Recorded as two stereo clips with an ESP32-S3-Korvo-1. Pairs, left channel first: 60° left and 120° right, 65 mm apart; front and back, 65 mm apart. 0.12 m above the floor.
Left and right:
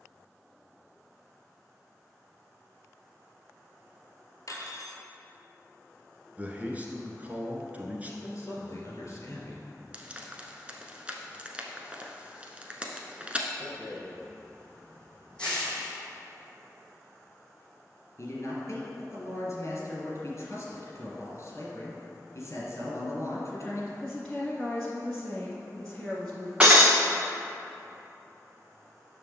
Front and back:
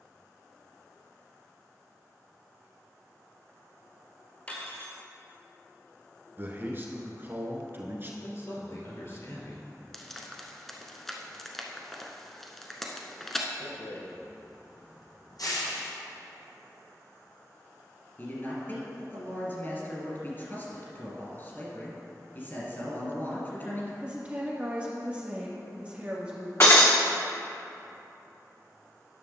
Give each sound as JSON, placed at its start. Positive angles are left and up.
{"t": 4.5, "sound": "cutlery clinking", "azimuth_deg": 60, "distance_m": 1.5}
{"t": 6.4, "sound": "a man speaking", "azimuth_deg": -170, "distance_m": 1.3}
{"t": 8.2, "sound": "a man speaking", "azimuth_deg": 35, "distance_m": 2.0}
{"t": 9.9, "sound": "frying", "azimuth_deg": -80, "distance_m": 0.8}
{"t": 13.6, "sound": "a rattle", "azimuth_deg": -15, "distance_m": 2.5}
{"t": 18.2, "sound": "a man speaking", "azimuth_deg": 45, "distance_m": 2.5}
{"t": 24.0, "sound": "a woman speaking", "azimuth_deg": 135, "distance_m": 1.4}
{"t": 26.6, "sound": "breaking glass", "azimuth_deg": -50, "distance_m": 1.4}